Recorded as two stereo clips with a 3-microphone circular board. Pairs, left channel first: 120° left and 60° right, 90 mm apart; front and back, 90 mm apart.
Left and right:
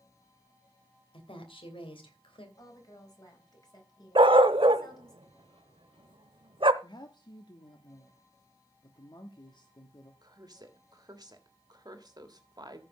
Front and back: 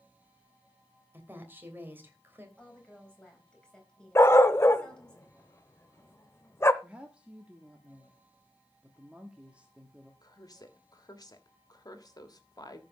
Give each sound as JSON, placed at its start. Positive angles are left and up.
{"t": 1.1, "sound": "a woman speaking", "azimuth_deg": 115, "distance_m": 2.5}
{"t": 2.6, "sound": "a woman speaking", "azimuth_deg": 80, "distance_m": 4.5}
{"t": 4.2, "sound": "a dog barking", "azimuth_deg": -60, "distance_m": 0.8}
{"t": 6.8, "sound": "a woman speaking", "azimuth_deg": 105, "distance_m": 1.3}
{"t": 10.2, "sound": "a woman speaking", "azimuth_deg": -35, "distance_m": 1.8}